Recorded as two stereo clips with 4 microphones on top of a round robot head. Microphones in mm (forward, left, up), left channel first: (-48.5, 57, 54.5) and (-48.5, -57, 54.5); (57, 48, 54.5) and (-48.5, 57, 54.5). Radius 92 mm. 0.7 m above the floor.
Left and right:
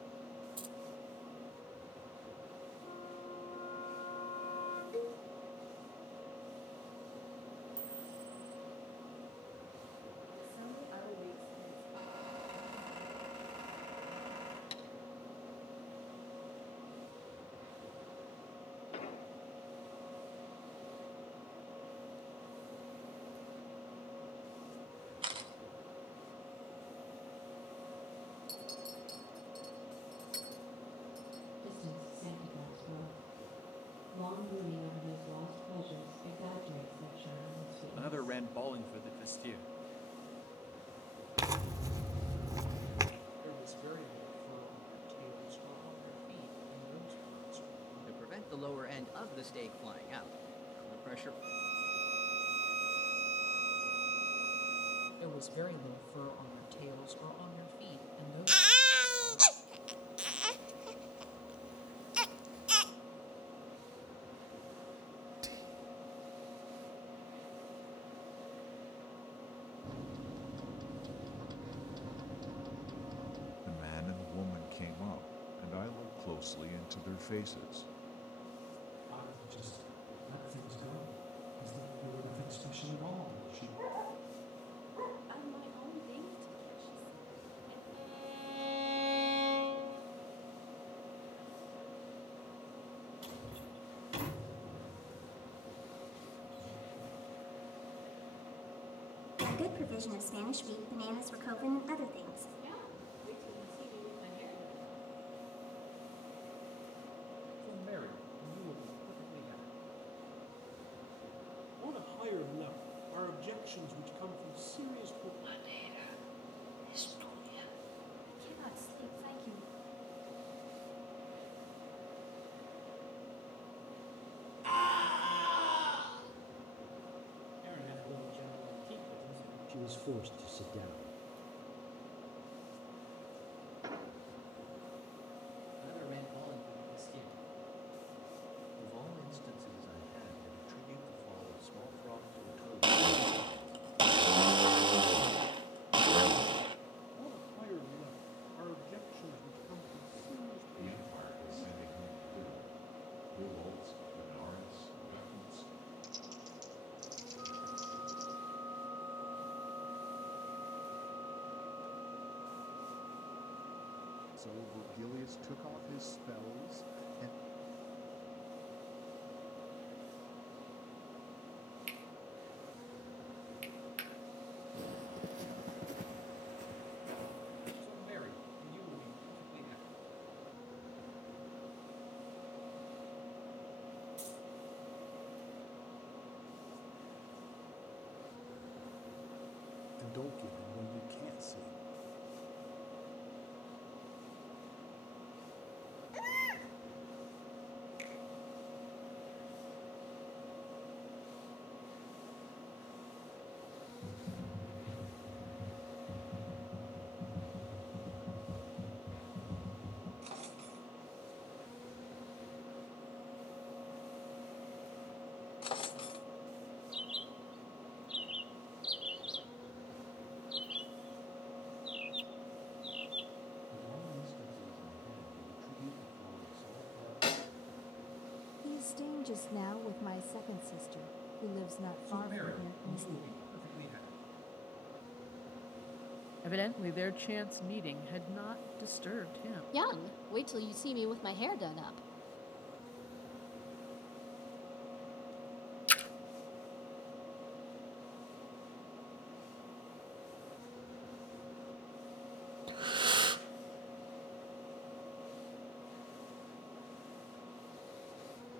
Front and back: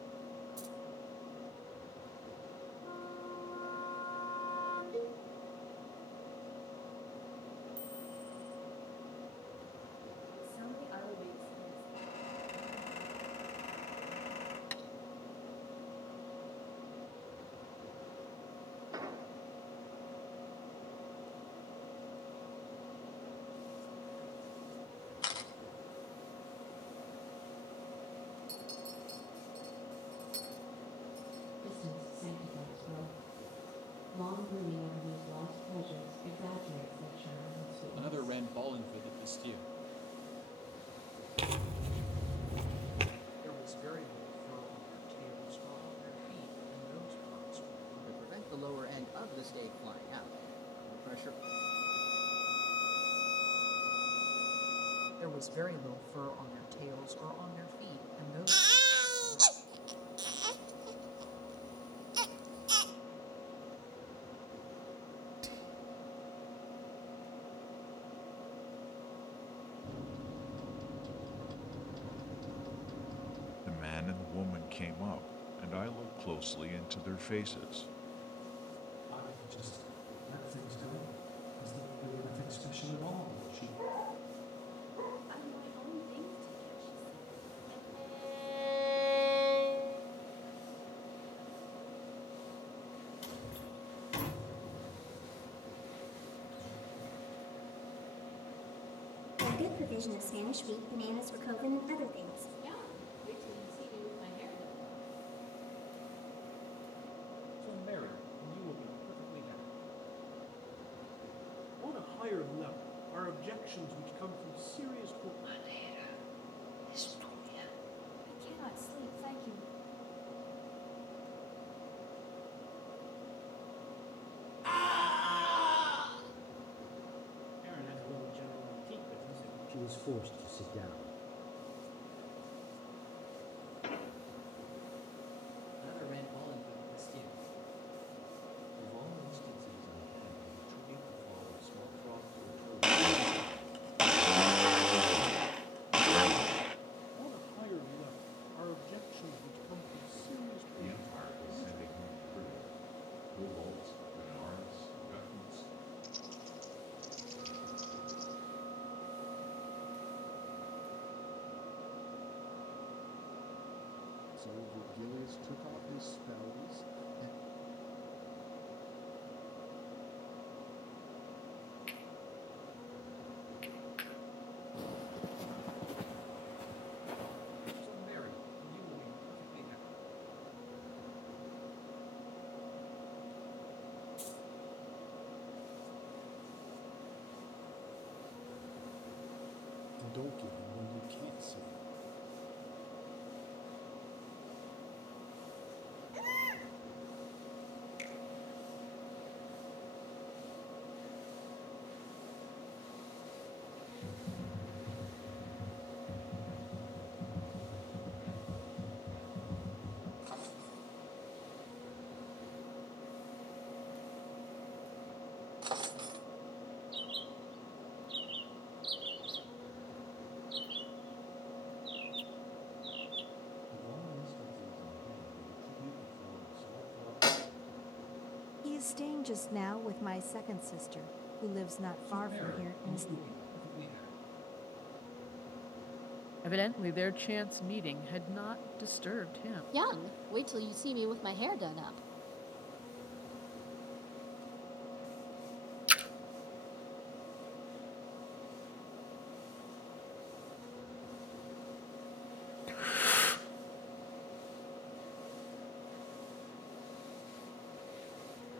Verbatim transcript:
Long brooding over those lost pleasures exaggerates their charm and sweetness. Another ran bawling for the Vistille. There was very little fur on their tails, while on their feet and nose parts. To prevent the lower end of the steak flying out, the pressure. There was very little fur on their tails or on their feet and nose parts. Came up, and I looked closely into their faces. How did you just let things go? As though they were nothing special at all, she. I'm my own thing today, she said. A good provision of Spanish wheat, bananas, Rakovan, and other things. Level are objections which come from serious Manera, Estudia. I cannot sleep, thank you. Ah! Aaron has been a general antique business. She was forced to sit down. Another ran ball into the skin. Of all instances I had, I attribute the fall of small frogs to the code. On a higher level, our objections which come from serious pain are acidic revolts, bananas, weapons. So Vergilius took off his spells and don't give him when you can't see. Staying just now with my second sister, who lives not far from here in East. Evidently, their chance meeting had not disturbed him. Young, wait till you see me with my hair done up.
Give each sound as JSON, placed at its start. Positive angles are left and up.
{"t": 0.6, "sound": "keys jangling", "azimuth_deg": -130, "distance_m": 0.9}
{"t": 2.8, "sound": "a flute", "azimuth_deg": 35, "distance_m": 1.6}
{"t": 4.9, "sound": "a cowbell", "azimuth_deg": -150, "distance_m": 9.0}
{"t": 7.8, "sound": "a chime", "azimuth_deg": -145, "distance_m": 2.0}
{"t": 10.3, "sound": "a woman speaking", "azimuth_deg": -55, "distance_m": 6.5}
{"t": 11.9, "sound": "a squeak", "azimuth_deg": -30, "distance_m": 3.5}
{"t": 14.7, "sound": "tapping", "azimuth_deg": 65, "distance_m": 1.8}
{"t": 18.9, "sound": "an explosion", "azimuth_deg": 120, "distance_m": 0.8}
{"t": 25.2, "sound": "a camera shutter", "azimuth_deg": -50, "distance_m": 2.0}
{"t": 28.5, "sound": "a clink", "azimuth_deg": -135, "distance_m": 7.5}
{"t": 31.6, "sound": "a woman speaking", "azimuth_deg": -110, "distance_m": 7.0}
{"t": 38.0, "sound": "a man speaking", "azimuth_deg": 160, "distance_m": 1.2}
{"t": 41.4, "sound": "tearing paper", "azimuth_deg": -150, "distance_m": 1.1}
{"t": 43.4, "sound": "a woman speaking", "azimuth_deg": -100, "distance_m": 3.5}
{"t": 48.1, "sound": "a man speaking", "azimuth_deg": 170, "distance_m": 1.1}
{"t": 51.4, "sound": "a violin", "azimuth_deg": -55, "distance_m": 1.1}
{"t": 55.2, "sound": "a woman speaking", "azimuth_deg": 120, "distance_m": 3.0}
{"t": 58.5, "sound": "a baby crying", "azimuth_deg": -165, "distance_m": 0.7}
{"t": 65.4, "sound": "whispering", "azimuth_deg": -140, "distance_m": 0.8}
{"t": 69.8, "sound": "a microwave", "azimuth_deg": -140, "distance_m": 0.8}
{"t": 73.7, "sound": "a man speaking", "azimuth_deg": 75, "distance_m": 0.9}
{"t": 79.1, "sound": "a man speaking", "azimuth_deg": -50, "distance_m": 5.5}
{"t": 83.8, "sound": "a dog barking", "azimuth_deg": -140, "distance_m": 7.0}
{"t": 85.3, "sound": "a woman speaking", "azimuth_deg": -130, "distance_m": 6.5}
{"t": 87.9, "sound": "a violin", "azimuth_deg": -115, "distance_m": 4.5}
{"t": 93.2, "sound": "a door slam", "azimuth_deg": -40, "distance_m": 8.0}
{"t": 99.4, "sound": "a woman speaking", "azimuth_deg": -155, "distance_m": 7.5}
{"t": 102.6, "sound": "a woman speaking", "azimuth_deg": -95, "distance_m": 6.0}
{"t": 107.6, "sound": "a man speaking", "azimuth_deg": -45, "distance_m": 4.0}
{"t": 111.8, "sound": "a man speaking", "azimuth_deg": -110, "distance_m": 2.5}
{"t": 115.4, "sound": "whispering", "azimuth_deg": -125, "distance_m": 6.0}
{"t": 118.2, "sound": "a woman speaking", "azimuth_deg": -70, "distance_m": 4.5}
{"t": 124.6, "sound": "a scream", "azimuth_deg": -90, "distance_m": 5.5}
{"t": 127.6, "sound": "a man speaking", "azimuth_deg": -105, "distance_m": 9.0}
{"t": 129.7, "sound": "a man speaking", "azimuth_deg": -75, "distance_m": 1.4}
{"t": 133.8, "sound": "an explosion", "azimuth_deg": -30, "distance_m": 0.9}
{"t": 135.8, "sound": "a man speaking", "azimuth_deg": -70, "distance_m": 8.5}
{"t": 138.8, "sound": "a man speaking", "azimuth_deg": 180, "distance_m": 3.5}
{"t": 142.8, "sound": "a blender", "azimuth_deg": -105, "distance_m": 1.2}
{"t": 147.2, "sound": "a man speaking", "azimuth_deg": 15, "distance_m": 1.5}
{"t": 150.8, "sound": "a man speaking", "azimuth_deg": -90, "distance_m": 9.0}
{"t": 156.0, "sound": "typing on a keyboard", "azimuth_deg": -140, "distance_m": 7.5}
{"t": 157.4, "sound": "a flute", "azimuth_deg": -150, "distance_m": 4.5}
{"t": 164.4, "sound": "a man speaking", "azimuth_deg": -145, "distance_m": 1.0}
{"t": 171.9, "sound": "cutlery clinking", "azimuth_deg": -85, "distance_m": 2.0}
{"t": 174.7, "sound": "footsteps", "azimuth_deg": -70, "distance_m": 1.8}
{"t": 177.8, "sound": "a man speaking", "azimuth_deg": -110, "distance_m": 8.5}
{"t": 184.2, "sound": "keys jangling", "azimuth_deg": -100, "distance_m": 7.5}
{"t": 190.0, "sound": "a man speaking", "azimuth_deg": 150, "distance_m": 1.8}
{"t": 196.1, "sound": "a baby crying", "azimuth_deg": 175, "distance_m": 3.5}
{"t": 198.0, "sound": "a finger snap", "azimuth_deg": -45, "distance_m": 5.5}
{"t": 204.0, "sound": "typing on a keyboard", "azimuth_deg": -35, "distance_m": 7.0}
{"t": 210.2, "sound": "a drawer", "azimuth_deg": -110, "distance_m": 1.9}
{"t": 215.6, "sound": "a drawer", "azimuth_deg": 130, "distance_m": 0.8}
{"t": 216.9, "sound": "a bird", "azimuth_deg": -170, "distance_m": 1.1}
{"t": 223.7, "sound": "a man speaking", "azimuth_deg": -140, "distance_m": 8.5}
{"t": 227.2, "sound": "a snare drum", "azimuth_deg": 40, "distance_m": 2.0}
{"t": 228.6, "sound": "a woman speaking", "azimuth_deg": 80, "distance_m": 0.7}
{"t": 232.1, "sound": "a man speaking", "azimuth_deg": -155, "distance_m": 10.0}
{"t": 236.4, "sound": "a woman speaking", "azimuth_deg": 50, "distance_m": 0.5}
{"t": 239.7, "sound": "a woman speaking", "azimuth_deg": 135, "distance_m": 0.9}
{"t": 245.9, "sound": "a splash", "azimuth_deg": 130, "distance_m": 0.6}
{"t": 252.7, "sound": "breathing", "azimuth_deg": -70, "distance_m": 0.8}